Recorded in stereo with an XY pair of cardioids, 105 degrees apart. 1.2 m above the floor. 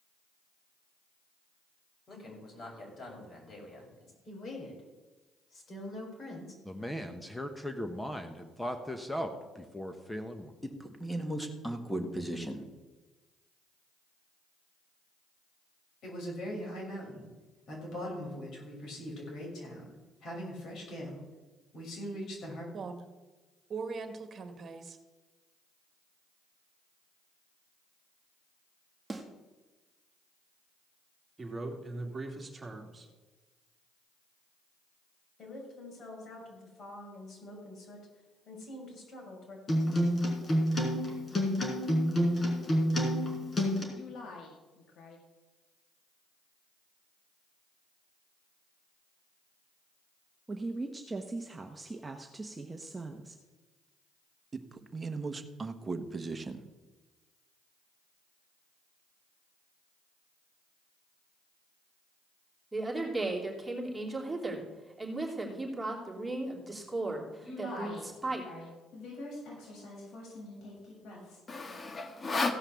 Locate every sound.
2.1 s a man speaking: 40° left, 6 m
4.2 s a woman speaking: 40° left, 4.5 m
6.7 s a man speaking: 5° left, 1.1 m
10.6 s a man speaking: 5° left, 1.9 m
16.0 s a man speaking: 60° left, 6.5 m
22.7 s a woman speaking: 45° right, 1.8 m
29.1 s a snare drum: 15° right, 1.9 m
31.4 s a man speaking: 20° right, 2.5 m
35.4 s a woman speaking: 50° left, 6 m
39.7 s a guitar: 35° left, 3.5 m
43.9 s a woman speaking: 60° left, 2 m
50.5 s a woman speaking: 20° right, 1.0 m
54.5 s a man speaking: 25° right, 1.2 m
62.7 s a woman speaking: 15° right, 3.5 m
67.4 s a woman speaking: 40° left, 6 m
68.9 s a woman speaking: 65° left, 7 m
71.5 s sawing: 30° left, 1.2 m